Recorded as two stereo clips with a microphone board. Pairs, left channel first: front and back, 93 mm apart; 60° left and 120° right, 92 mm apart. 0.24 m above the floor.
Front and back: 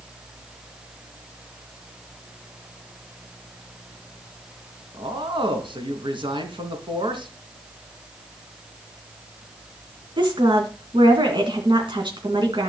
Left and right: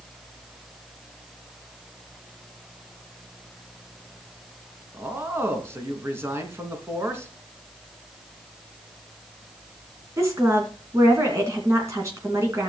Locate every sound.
4.9 s a man speaking: straight behind, 3 m
10.2 s a woman speaking: 175° right, 2.5 m